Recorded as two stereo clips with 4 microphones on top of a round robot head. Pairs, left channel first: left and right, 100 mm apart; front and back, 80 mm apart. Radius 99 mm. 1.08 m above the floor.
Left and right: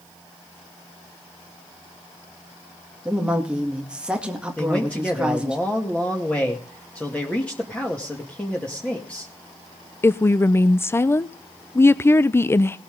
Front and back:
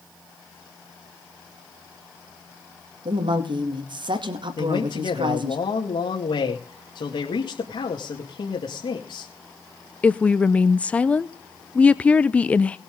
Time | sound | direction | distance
3.0 | a woman speaking | 170° right | 2.5 m
4.6 | a man speaking | 10° left | 2.5 m
10.0 | a woman speaking | 55° left | 0.6 m